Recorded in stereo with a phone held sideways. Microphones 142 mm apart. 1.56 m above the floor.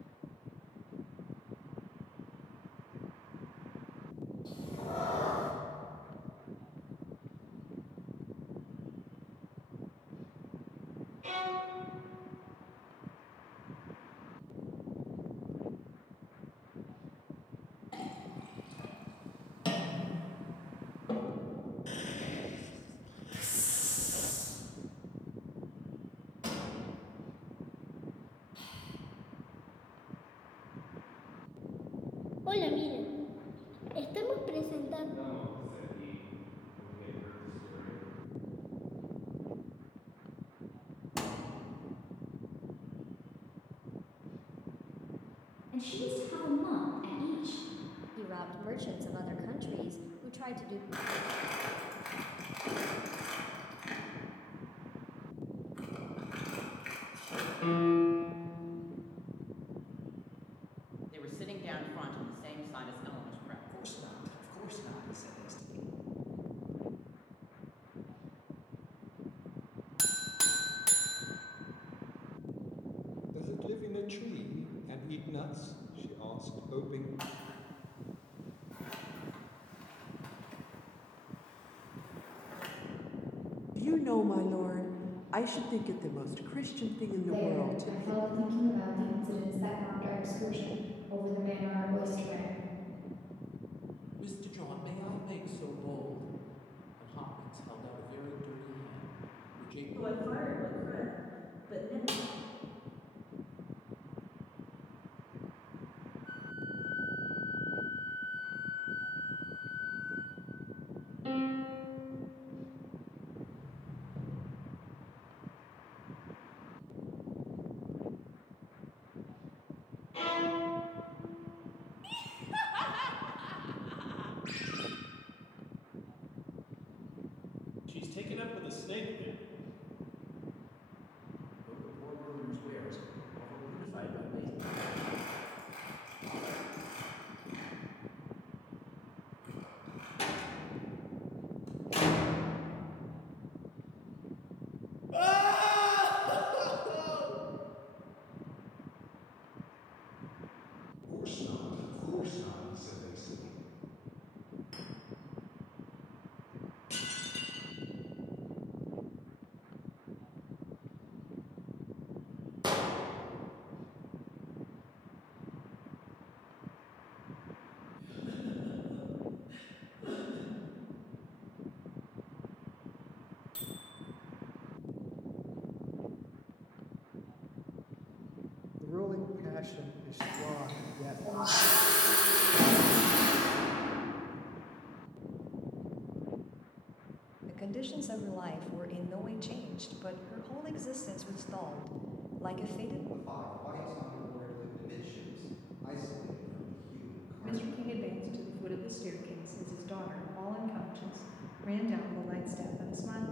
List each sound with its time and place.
4.5 s a cat meowing: 35° left (ahead or behind), 0.9 m; by 5.5 s 60° left (ahead or behind), 1.4 m
11.2 s a violin: 65° right (ahead or behind), 0.7 m
17.9 s a clink: 40° left (ahead or behind), 1.3 m
21.9 s whispering: 65° left (ahead or behind), 0.5 m
23.3 s a hiss: 85° right, 1.5 m
26.4 s a pop: 75° right (ahead or behind), 1.9 m
28.6 s breathing: 40° left (ahead or behind), 0.8 m
32.5 s a child speaking: 10° left (ahead or behind), 0.5 m
35.1 s a man speaking: 55° left (ahead or behind), 1.4 m
41.2 s a thud: centre (ahead or behind), 0.8 m
45.7 s a woman speaking: 60° left (ahead or behind), 0.9 m
48.2 s a woman speaking: 30° right (ahead or behind), 0.7 m
50.9 s crumpling: 5° right (ahead or behind), 1.5 m
57.6 s a piano: 65° left (ahead or behind), 0.9 m
61.1 s a woman speaking: 10° left (ahead or behind), 1.2 m
63.7 s a man speaking: 60° left (ahead or behind), 1.2 m
70.0 s a buzzer: 5° right (ahead or behind), 0.7 m
73.3 s a man speaking: 60° left (ahead or behind), 0.7 m
77.2 s scissors: 10° left (ahead or behind), 1.2 m
83.8 s a woman speaking: 20° left (ahead or behind), 0.6 m
87.2 s a woman speaking: 70° right (ahead or behind), 2.5 m
94.2 s a woman speaking: 40° left (ahead or behind), 1.1 m
100.0 s a woman speaking: 5° left (ahead or behind), 3 m
102.1 s a snare drum: 55° right (ahead or behind), 0.9 m
106.2 s a flute: 40° left (ahead or behind), 2.5 m
111.2 s a piano: 50° right (ahead or behind), 1.2 m
113.3 s knocking: 45° right (ahead or behind), 1.4 m
120.1 s a violin: 50° left (ahead or behind), 1.1 m
122.0 s laughter: centre (ahead or behind), 1.0 m
124.5 s a ringtone: 70° right (ahead or behind), 2.5 m
127.9 s a man speaking: 50° left (ahead or behind), 1.2 m
131.7 s a man speaking: 30° left (ahead or behind), 1.6 m
134.6 s crumpling: 85° left, 3 m
140.2 s a door slam: 50° left (ahead or behind), 0.9 m
145.1 s crying: 75° left (ahead or behind), 0.8 m
151.1 s a man speaking: 75° left (ahead or behind), 0.9 m
154.7 s a clink: 75° right (ahead or behind), 2.5 m
156.9 s dishes clattering: 60° left (ahead or behind), 1.1 m
162.6 s an explosion: 35° right (ahead or behind), 0.9 m
168.0 s a giggle: 30° left (ahead or behind), 3 m
173.6 s a microwave: 40° left (ahead or behind), 0.9 m
178.8 s a man speaking: 25° right (ahead or behind), 0.6 m
180.2 s a running tap: 30° right (ahead or behind), 1.3 m
182.4 s a splash: 80° right, 2.0 m
187.5 s a woman speaking: 5° left (ahead or behind), 0.6 m
193.1 s a man speaking: 15° left (ahead or behind), 3.5 m
197.4 s a woman speaking: 15° right (ahead or behind), 1.3 m